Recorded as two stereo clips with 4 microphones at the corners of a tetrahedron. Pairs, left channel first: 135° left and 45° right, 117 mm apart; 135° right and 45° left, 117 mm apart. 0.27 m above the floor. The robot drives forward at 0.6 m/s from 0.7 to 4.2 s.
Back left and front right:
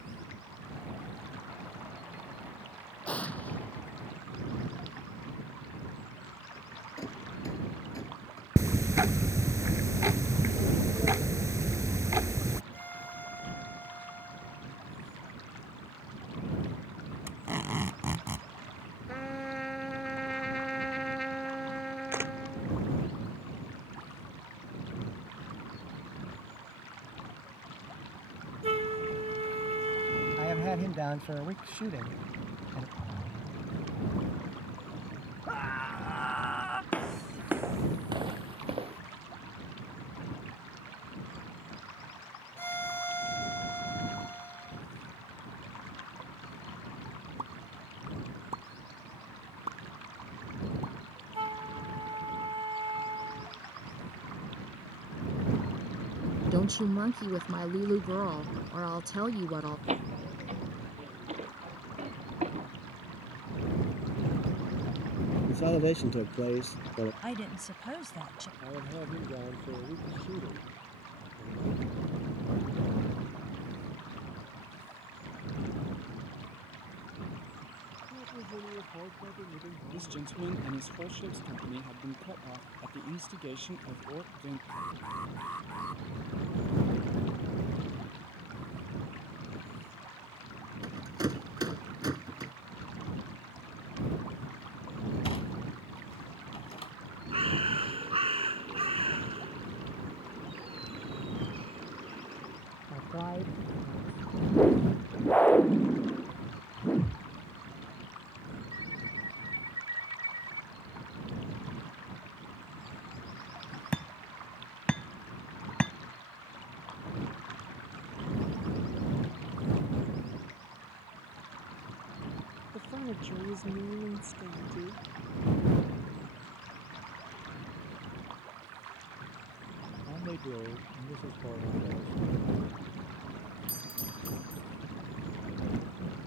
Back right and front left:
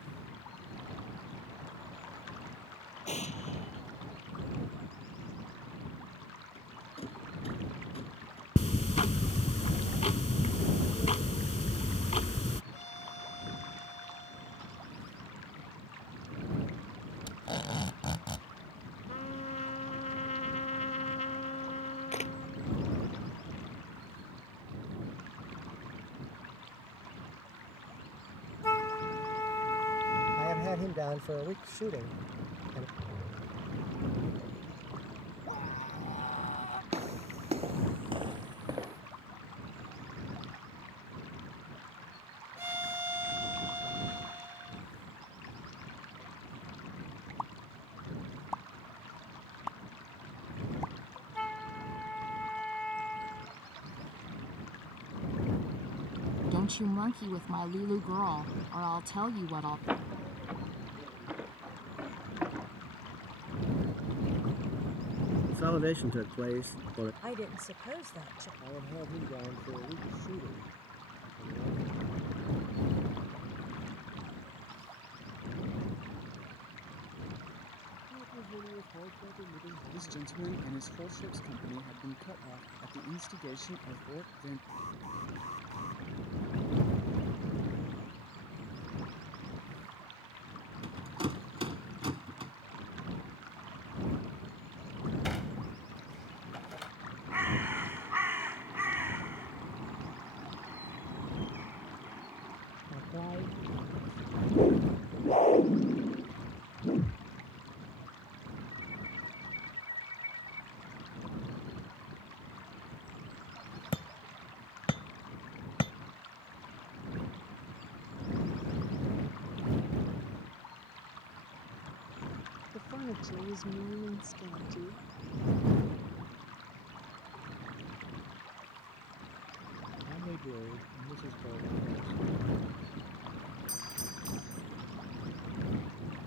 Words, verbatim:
Had him down for a week shooting. Don't you monkey with my Lulu girl, or I'll tell you what I'll... Consolidation took place, but I didn't suppose that. Ch I would have him down for a week of shooting. This gentleman and his whole ship's company had been cut off at the instigation of Orc Van. Pride. The furniture was mean and scanty. On the road, and this is part of the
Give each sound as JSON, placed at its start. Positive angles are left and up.
{"t": 3.1, "sound": "an explosion", "azimuth_deg": -145}
{"t": 6.5, "sound": "a rattle", "azimuth_deg": -165}
{"t": 8.6, "sound": "ticking", "azimuth_deg": -110}
{"t": 12.7, "sound": "a violin", "azimuth_deg": -150}
{"t": 17.3, "sound": "tape being pulled", "azimuth_deg": -110}
{"t": 19.1, "sound": "a trumpet", "azimuth_deg": -135}
{"t": 22.1, "sound": "a camera shutter", "azimuth_deg": -115}
{"t": 28.6, "sound": "a flute", "azimuth_deg": -70}
{"t": 30.4, "sound": "a man speaking", "azimuth_deg": 15}
{"t": 33.0, "sound": "a splash", "azimuth_deg": 45}
{"t": 35.5, "sound": "a scream", "azimuth_deg": -145}
{"t": 36.9, "sound": "footsteps", "azimuth_deg": 60}
{"t": 42.6, "sound": "a violin", "azimuth_deg": 95}
{"t": 47.4, "sound": "a pop", "azimuth_deg": -50}
{"t": 51.3, "sound": "a flute", "azimuth_deg": -55}
{"t": 56.5, "sound": "a woman speaking", "azimuth_deg": 5}
{"t": 59.9, "sound": "a door slam", "azimuth_deg": -30}
{"t": 65.5, "sound": "a man speaking", "azimuth_deg": 115}
{"t": 67.2, "sound": "a woman speaking", "azimuth_deg": 50}
{"t": 68.6, "sound": "a man speaking", "azimuth_deg": -75}
{"t": 78.1, "sound": "a man speaking", "azimuth_deg": -110}
{"t": 79.9, "sound": "a man speaking", "azimuth_deg": -80}
{"t": 84.7, "sound": "an alarm", "azimuth_deg": -155}
{"t": 90.8, "sound": "a rattle", "azimuth_deg": 5}
{"t": 95.2, "sound": "a sliding door", "azimuth_deg": 135}
{"t": 97.3, "sound": "a bird", "azimuth_deg": -25}
{"t": 102.9, "sound": "a man speaking", "azimuth_deg": -155}
{"t": 104.5, "sound": "a whoosh", "azimuth_deg": -150}
{"t": 108.7, "sound": "an alarm", "azimuth_deg": -100}
{"t": 113.9, "sound": "hammering", "azimuth_deg": -150}
{"t": 122.7, "sound": "a woman speaking", "azimuth_deg": -80}
{"t": 130.1, "sound": "a man speaking", "azimuth_deg": -155}
{"t": 133.7, "sound": "a doorbell", "azimuth_deg": -10}